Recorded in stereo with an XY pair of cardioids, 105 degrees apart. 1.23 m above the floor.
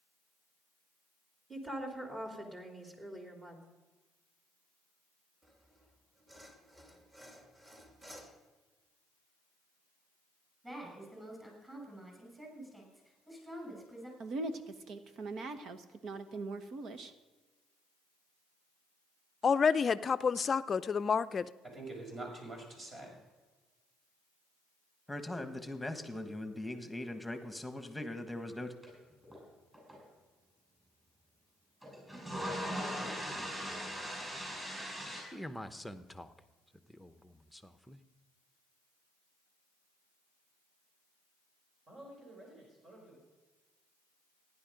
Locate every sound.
1.5 s a woman speaking: 25° right, 3 m
5.4 s sawing: 20° right, 2.5 m
10.6 s a woman speaking: 15° right, 6 m
14.2 s a woman speaking: 65° right, 1.3 m
19.4 s a woman speaking: 35° left, 0.5 m
21.6 s a man speaking: 40° right, 6 m
25.1 s a man speaking: straight ahead, 1.6 m
28.8 s a toilet flushing: 20° right, 7.5 m
35.3 s a man speaking: straight ahead, 0.9 m
41.9 s a man speaking: 55° right, 4.5 m